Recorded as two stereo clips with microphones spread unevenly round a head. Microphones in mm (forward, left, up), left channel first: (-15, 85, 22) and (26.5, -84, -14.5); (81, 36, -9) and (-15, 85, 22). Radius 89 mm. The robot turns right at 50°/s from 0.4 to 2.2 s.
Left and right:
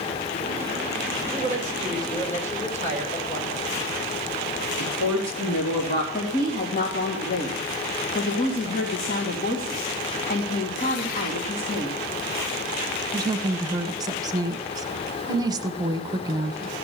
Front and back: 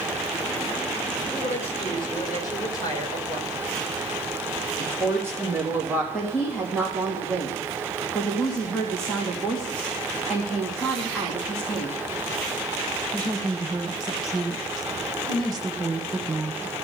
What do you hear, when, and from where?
1.3 s a woman speaking: 15° right, 5 m; by 3.5 s 30° left, 5 m
4.8 s a woman speaking: 85° left, 3.5 m
6.1 s a woman speaking: 60° left, 3 m
13.1 s a woman speaking: 150° right, 1.0 m